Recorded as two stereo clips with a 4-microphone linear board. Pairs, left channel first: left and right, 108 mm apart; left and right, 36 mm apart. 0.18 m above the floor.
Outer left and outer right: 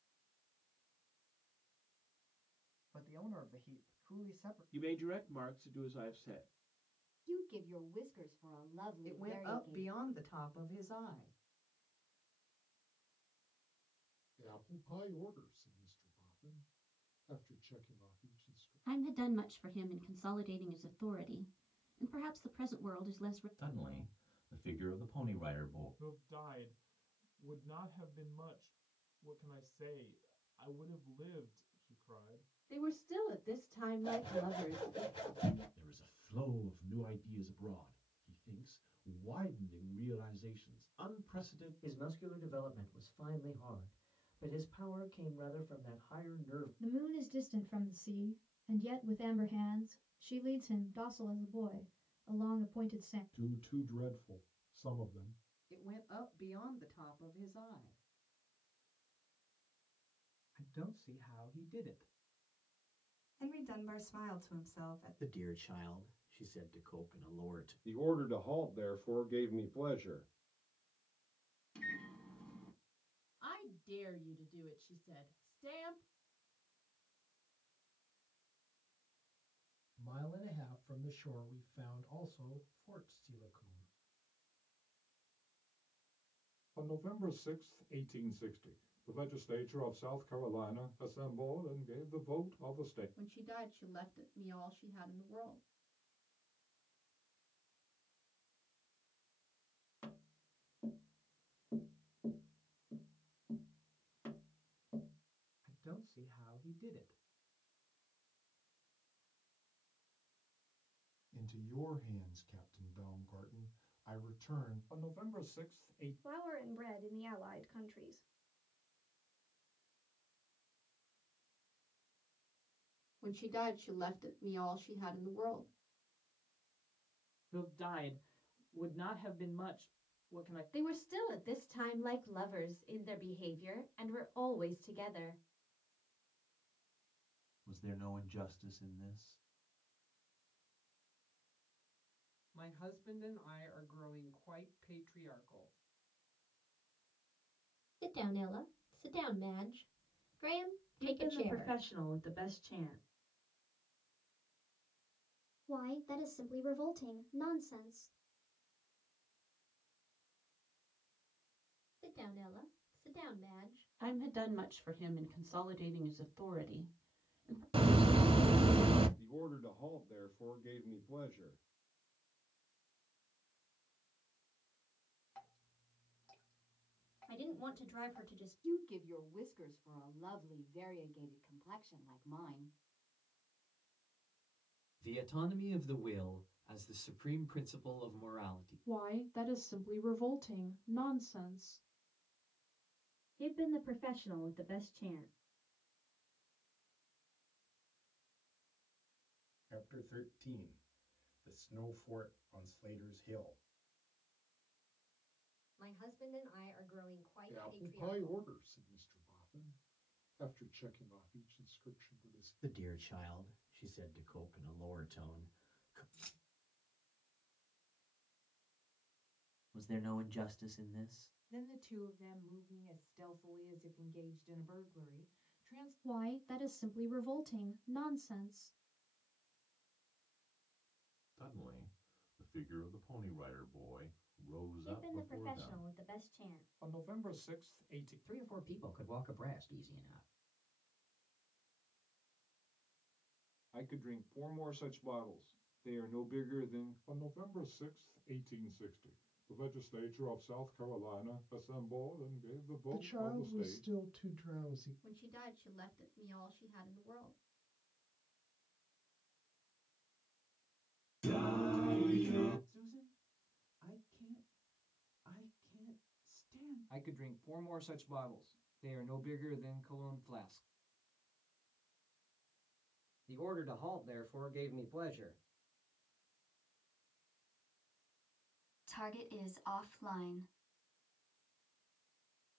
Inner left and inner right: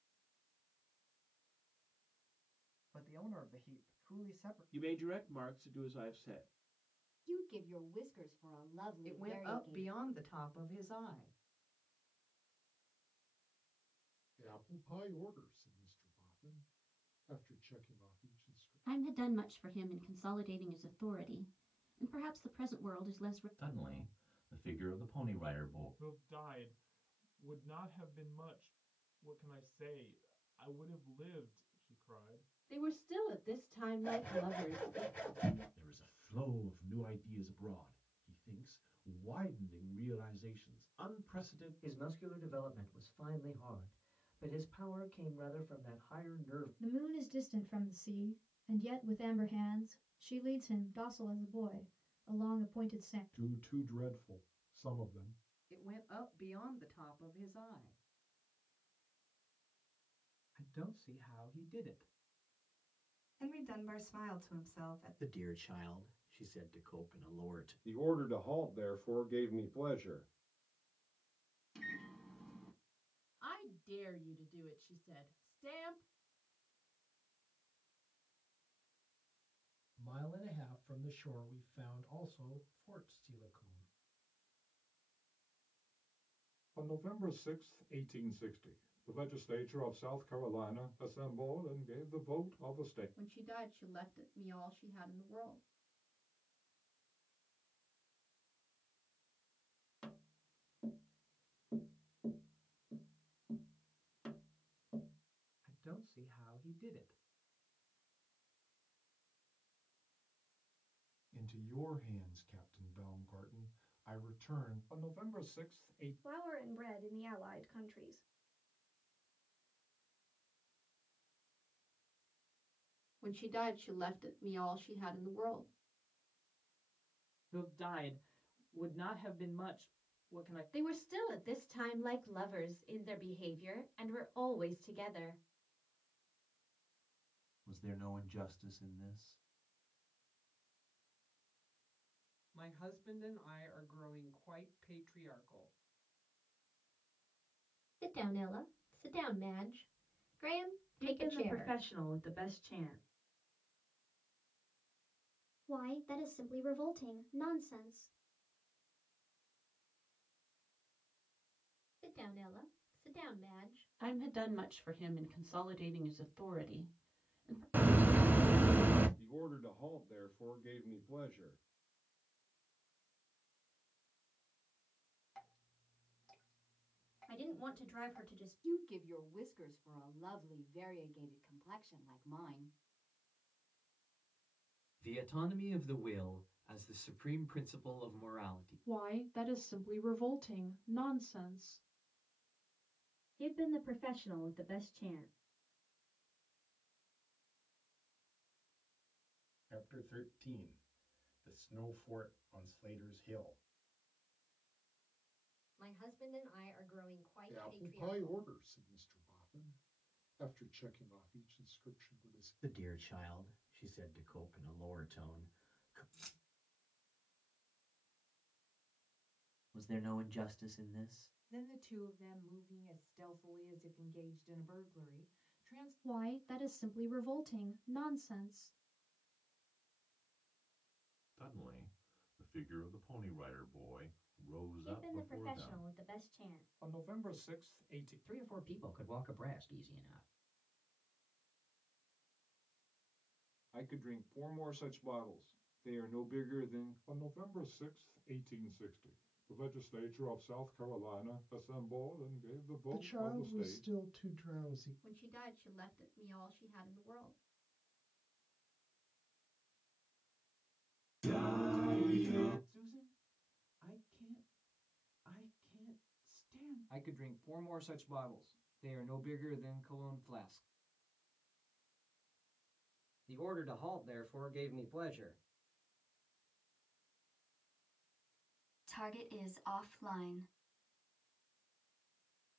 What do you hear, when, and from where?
2.9 s a man speaking: 10° right (ahead or behind), 1.2 m
4.7 s a man speaking: 5° left (ahead or behind), 1.3 m
7.3 s a woman speaking: 15° right (ahead or behind), 1.1 m
9.1 s a woman speaking: 25° left (ahead or behind), 1.4 m
14.4 s a man speaking: 30° left (ahead or behind), 1.1 m
18.9 s a woman speaking: centre (ahead or behind), 1.5 m
23.6 s a man speaking: 35° left (ahead or behind), 1.7 m
26.0 s a man speaking: 35° right (ahead or behind), 1.4 m
32.7 s a woman speaking: 20° left (ahead or behind), 1.2 m
34.0 s scissors: 55° left (ahead or behind), 2 m
35.8 s a man speaking: 45° left (ahead or behind), 2 m
41.8 s a man speaking: 40° left (ahead or behind), 2 m
46.8 s a woman speaking: 15° right (ahead or behind), 1.5 m
53.3 s a man speaking: 55° left (ahead or behind), 2 m
55.7 s a woman speaking: 45° left (ahead or behind), 2 m
60.5 s a man speaking: 30° left (ahead or behind), 1.7 m
63.4 s a woman speaking: 25° left (ahead or behind), 1.7 m
65.2 s a man speaking: 15° left (ahead or behind), 1.1 m
67.8 s a man speaking: 15° left (ahead or behind), 1.2 m
71.8 s a microwave: 10° left (ahead or behind), 0.9 m
73.4 s a woman speaking: 50° left (ahead or behind), 2.5 m
80.0 s a man speaking: 30° left (ahead or behind), 1.9 m
86.8 s a man speaking: 20° left (ahead or behind), 1.3 m
93.2 s a woman speaking: 25° left (ahead or behind), 1.7 m
100.0 s tapping: 20° left (ahead or behind), 1.1 m
105.6 s a man speaking: 25° right (ahead or behind), 1.6 m
111.3 s a man speaking: 40° left (ahead or behind), 1.9 m
114.9 s a man speaking: 25° left (ahead or behind), 1.1 m
116.2 s a woman speaking: 5° right (ahead or behind), 1.1 m
123.2 s a woman speaking: 35° left (ahead or behind), 1.3 m
127.5 s a man speaking: 10° left (ahead or behind), 1.3 m
130.7 s a woman speaking: 20° left (ahead or behind), 1.3 m
137.7 s a man speaking: 15° left (ahead or behind), 2 m
142.5 s a woman speaking: 20° left (ahead or behind), 1.6 m
148.0 s a woman speaking: 45° left (ahead or behind), 1.4 m
151.0 s a woman speaking: 40° left (ahead or behind), 2 m
155.7 s a woman speaking: 35° left (ahead or behind), 1.6 m
162.0 s a woman speaking: 25° left (ahead or behind), 1.8 m
164.0 s a woman speaking: 25° right (ahead or behind), 1.0 m
167.7 s a hiss: 60° right (ahead or behind), 0.7 m
169.2 s a man speaking: 20° left (ahead or behind), 1.2 m
175.3 s dripping: 10° left (ahead or behind), 1.7 m
177.3 s a woman speaking: 30° left (ahead or behind), 1.7 m
178.6 s a woman speaking: 10° left (ahead or behind), 1.2 m
185.0 s a man speaking: 40° left (ahead or behind), 1.4 m
188.9 s a woman speaking: 25° left (ahead or behind), 1.1 m
193.4 s a woman speaking: 15° left (ahead or behind), 1.3 m
199.7 s a man speaking: 30° left (ahead or behind), 1.9 m
205.8 s a woman speaking: 30° left (ahead or behind), 1.8 m
207.5 s a man speaking: 20° left (ahead or behind), 1.2 m
212.6 s a man speaking: 25° left (ahead or behind), 1.4 m
216.1 s keys jangling: 10° left (ahead or behind), 0.9 m
219.7 s a man speaking: centre (ahead or behind), 1.1 m
221.5 s a woman speaking: 10° right (ahead or behind), 1.2 m
226.0 s a woman speaking: centre (ahead or behind), 1.2 m
231.4 s a man speaking: 40° left (ahead or behind), 2.0 m
234.8 s a woman speaking: 20° left (ahead or behind), 1.0 m
236.8 s a man speaking: centre (ahead or behind), 1.1 m
238.2 s a man speaking: 30° left (ahead or behind), 1.4 m
243.7 s a man speaking: 10° left (ahead or behind), 1.3 m
247.1 s a man speaking: 30° left (ahead or behind), 1.1 m
252.9 s a woman speaking: 10° right (ahead or behind), 1.0 m
255.0 s a woman speaking: 45° left (ahead or behind), 2.5 m
261.2 s singing: 10° left (ahead or behind), 1.1 m
262.7 s a woman speaking: 15° right (ahead or behind), 1.7 m
266.9 s a man speaking: 5° left (ahead or behind), 1.0 m
273.3 s a man speaking: 20° right (ahead or behind), 1.0 m
278.9 s a woman speaking: 20° left (ahead or behind), 2.0 m